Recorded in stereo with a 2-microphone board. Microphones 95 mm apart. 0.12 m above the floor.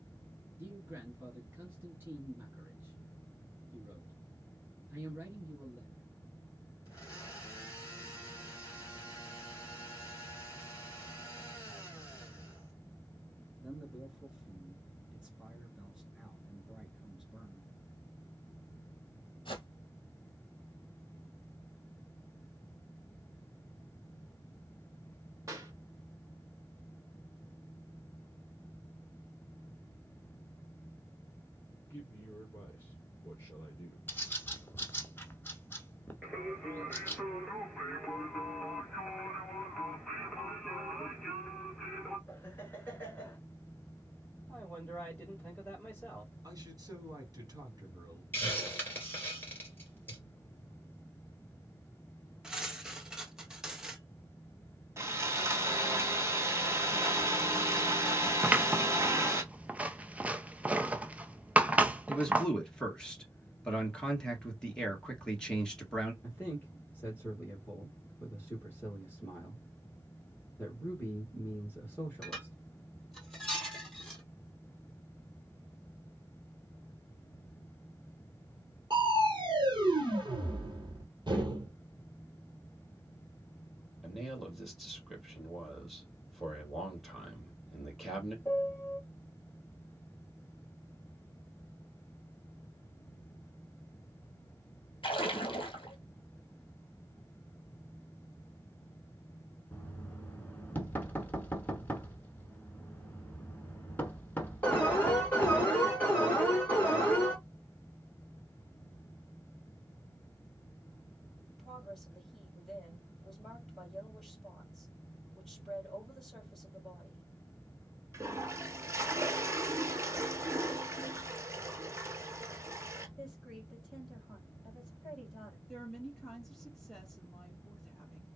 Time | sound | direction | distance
0.6 | a man speaking | 25° right (ahead or behind) | 1.6 m
6.8 | a blender | 30° left (ahead or behind) | 3 m
13.6 | a man speaking | 5° right (ahead or behind) | 1.8 m
19.4 | a whoosh | 60° left (ahead or behind) | 1.2 m
25.5 | a clap | 35° right (ahead or behind) | 1.8 m
31.9 | a man speaking | 25° left (ahead or behind) | 1.7 m
34.1 | a bird | 25° left (ahead or behind) | 0.9 m
36.2 | singing | centre (ahead or behind) | 1.1 m
42.3 | laughter | 20° left (ahead or behind) | 1.3 m
44.5 | a man speaking | 15° left (ahead or behind) | 2.5 m
46.4 | a man speaking | 40° right (ahead or behind) | 2 m
48.3 | a hiss | 20° left (ahead or behind) | 2.5 m
52.4 | cutlery clinking | 5° right (ahead or behind) | 1.1 m
55.0 | sawing | 30° right (ahead or behind) | 1.0 m
58.4 | scissors | 15° right (ahead or behind) | 0.5 m
62.1 | a man speaking | 10° left (ahead or behind) | 1.9 m
66.2 | a man speaking | 20° left (ahead or behind) | 2.5 m
72.2 | dishes clattering | 5° left (ahead or behind) | 2.5 m
78.9 | crushing | 55° right (ahead or behind) | 1.6 m
84.0 | a man speaking | centre (ahead or behind) | 2.5 m
88.5 | a piano | 30° left (ahead or behind) | 0.6 m
95.0 | a splash | 60° left (ahead or behind) | 1.2 m
99.7 | knocking | 20° left (ahead or behind) | 1.0 m
104.6 | an alarm | 15° left (ahead or behind) | 2.5 m
111.6 | a woman speaking | 5° left (ahead or behind) | 3 m
118.1 | a toilet flushing | 30° right (ahead or behind) | 0.6 m
123.2 | a woman speaking | 5° left (ahead or behind) | 3 m
125.7 | a woman speaking | centre (ahead or behind) | 3 m